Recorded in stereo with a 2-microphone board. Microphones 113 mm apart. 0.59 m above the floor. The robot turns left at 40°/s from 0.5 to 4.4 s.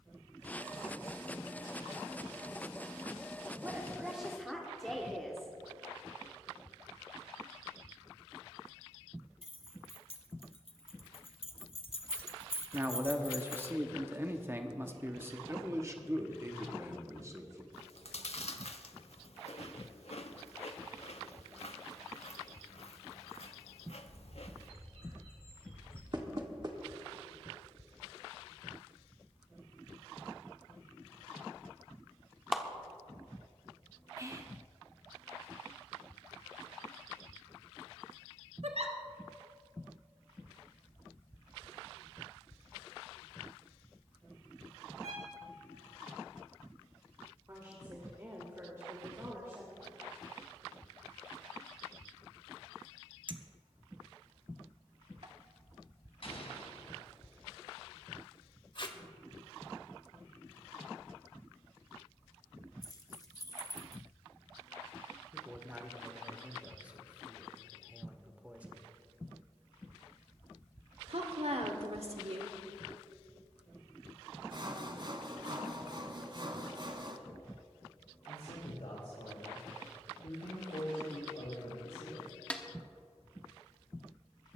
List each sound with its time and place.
3.6 s a woman speaking: 150° right, 1.4 m; by 5.6 s 175° left, 1.4 m
9.4 s keys jangling: 55° left (ahead or behind), 0.9 m
12.7 s a man speaking: 20° right (ahead or behind), 1.0 m
15.5 s a man speaking: 25° right (ahead or behind), 1.3 m
17.7 s chewing: 65° left (ahead or behind), 0.7 m
24.1 s a bird: 75° right (ahead or behind), 3 m
26.1 s knocking: 40° right (ahead or behind), 1.3 m
32.5 s a clap: 5° right (ahead or behind), 1.0 m
34.2 s whispering: 30° right (ahead or behind), 1.0 m
38.6 s a giggle: 70° right (ahead or behind), 1.1 m
45.0 s a violin: 80° right, 3 m
47.5 s a woman speaking: 30° right (ahead or behind), 2 m
53.3 s a clink: 45° right (ahead or behind), 0.8 m
56.2 s an explosion: 55° left (ahead or behind), 2.5 m
58.8 s tape being pulled: 45° left (ahead or behind), 1.0 m
62.8 s keys jangling: 35° left (ahead or behind), 1.0 m
65.3 s a man speaking: 10° right (ahead or behind), 1.4 m
71.1 s a woman speaking: 65° right (ahead or behind), 1.4 m
74.5 s sawing: 40° right (ahead or behind), 1.0 m
78.3 s a man speaking: 65° left (ahead or behind), 3.5 m
82.5 s a snare drum: 10° left (ahead or behind), 1.0 m